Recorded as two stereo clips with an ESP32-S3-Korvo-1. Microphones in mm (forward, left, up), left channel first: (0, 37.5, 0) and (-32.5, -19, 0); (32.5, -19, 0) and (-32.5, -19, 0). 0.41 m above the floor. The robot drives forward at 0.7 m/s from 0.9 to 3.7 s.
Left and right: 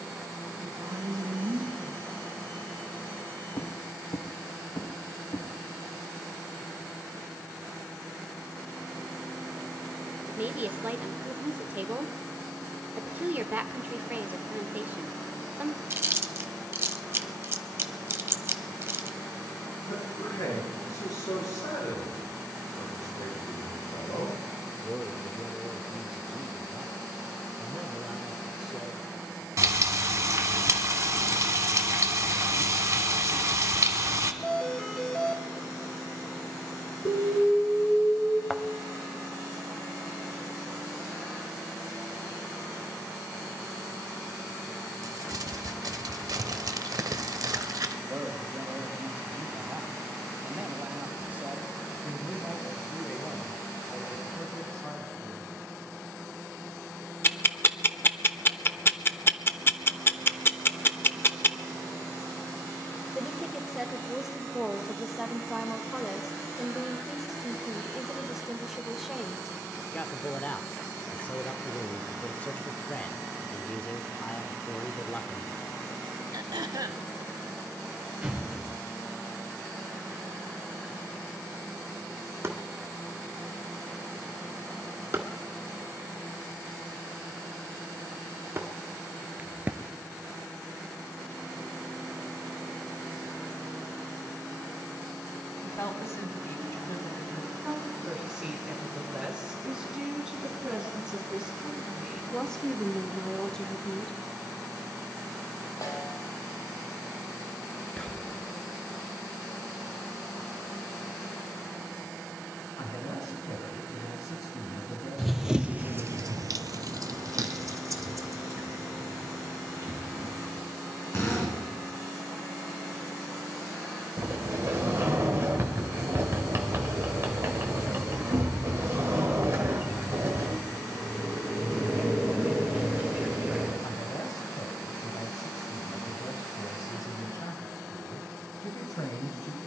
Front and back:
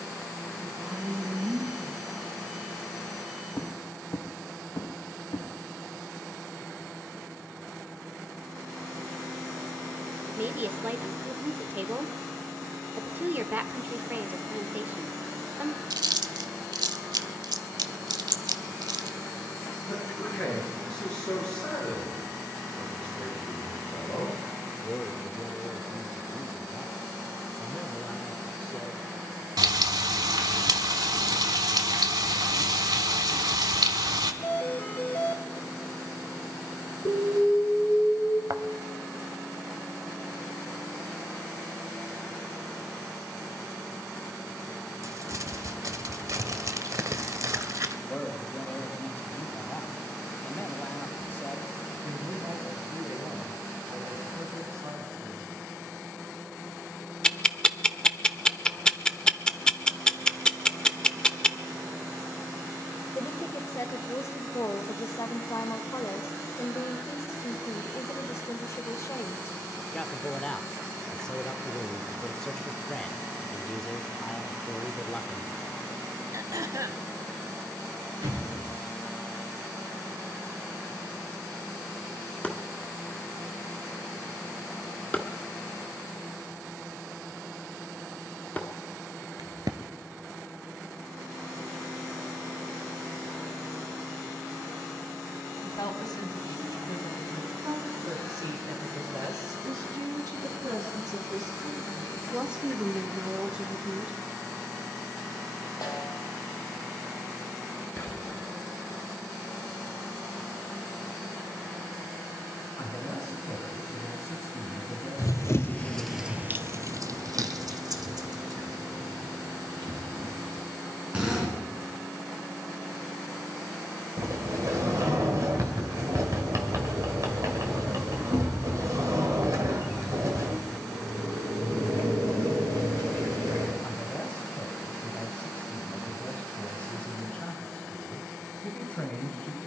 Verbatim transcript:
Maybe a slight uncouthness at table. A peculiar backcountry phrase or pronunciation. Some... But Greg, this is so sudden. Don't expect you, fellow. Words are what always lead to losing life. Remember, I said... Seven primal colors, in the increased include easily distinguishable shades. You have to pull it out, and sew it up the wound with a surgical thread, and using a pile of poorly good luck in it. He felt the sympathy which prevented her from courtesy, nevertheless, is due to the presence of this company. Was he ringing my audio bird? I had asked Terry to roll sixteen of the best aces in the game. sixteen of the best horses in the chapel school to be trained to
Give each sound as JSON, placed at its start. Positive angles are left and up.
{"t": 0.6, "sound": "a woman speaking", "azimuth_deg": -110, "distance_m": 1.7}
{"t": 3.6, "sound": "footsteps", "azimuth_deg": 65, "distance_m": 1.9}
{"t": 10.3, "sound": "a woman speaking", "azimuth_deg": -150, "distance_m": 0.9}
{"t": 15.9, "sound": "chewing", "azimuth_deg": -175, "distance_m": 0.7}
{"t": 19.9, "sound": "a man speaking", "azimuth_deg": 75, "distance_m": 7.5}
{"t": 24.8, "sound": "a man speaking", "azimuth_deg": -50, "distance_m": 0.9}
{"t": 29.6, "sound": "frying", "azimuth_deg": -165, "distance_m": 0.9}
{"t": 34.4, "sound": "a doorbell", "azimuth_deg": -5, "distance_m": 1.7}
{"t": 37.0, "sound": "an alarm", "azimuth_deg": 55, "distance_m": 3.5}
{"t": 38.5, "sound": "a thud", "azimuth_deg": 145, "distance_m": 0.8}
{"t": 45.0, "sound": "crumpling", "azimuth_deg": -145, "distance_m": 0.7}
{"t": 48.0, "sound": "a man speaking", "azimuth_deg": -65, "distance_m": 1.6}
{"t": 51.9, "sound": "a man speaking", "azimuth_deg": 140, "distance_m": 3.5}
{"t": 57.2, "sound": "ticking", "azimuth_deg": 70, "distance_m": 0.5}
{"t": 63.1, "sound": "a woman speaking", "azimuth_deg": -30, "distance_m": 1.2}
{"t": 69.9, "sound": "a man speaking", "azimuth_deg": 60, "distance_m": 0.7}
{"t": 76.3, "sound": "throat clearing", "azimuth_deg": -140, "distance_m": 0.7}
{"t": 78.2, "sound": "an explosion", "azimuth_deg": 160, "distance_m": 5.5}
{"t": 82.4, "sound": "chopping", "azimuth_deg": -70, "distance_m": 1.5}
{"t": 89.4, "sound": "a crack", "azimuth_deg": 175, "distance_m": 1.0}
{"t": 95.6, "sound": "a woman speaking", "azimuth_deg": 15, "distance_m": 2.0}
{"t": 97.6, "sound": "a woman speaking", "azimuth_deg": 160, "distance_m": 4.0}
{"t": 102.3, "sound": "a woman speaking", "azimuth_deg": 125, "distance_m": 0.9}
{"t": 105.8, "sound": "a snare drum", "azimuth_deg": 30, "distance_m": 3.0}
{"t": 108.0, "sound": "whispering", "azimuth_deg": 15, "distance_m": 1.1}
{"t": 112.8, "sound": "a man speaking", "azimuth_deg": 40, "distance_m": 5.5}
{"t": 115.2, "sound": "running footsteps", "azimuth_deg": -30, "distance_m": 0.9}
{"t": 121.1, "sound": "a drill", "azimuth_deg": 110, "distance_m": 5.0}
{"t": 124.2, "sound": "a sliding door", "azimuth_deg": -160, "distance_m": 1.8}
{"t": 130.7, "sound": "boiling", "azimuth_deg": 170, "distance_m": 5.5}
{"t": 133.8, "sound": "a man speaking", "azimuth_deg": 65, "distance_m": 2.5}